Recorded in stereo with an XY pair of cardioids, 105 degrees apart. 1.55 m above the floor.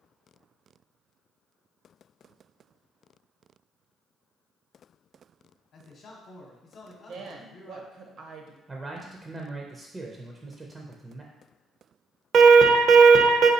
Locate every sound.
5.7 s a man speaking: 55° left, 0.9 m
7.1 s a woman speaking: 70° right, 0.8 m
8.7 s a man speaking: 25° right, 0.5 m
12.3 s an alarm: 65° right, 0.7 m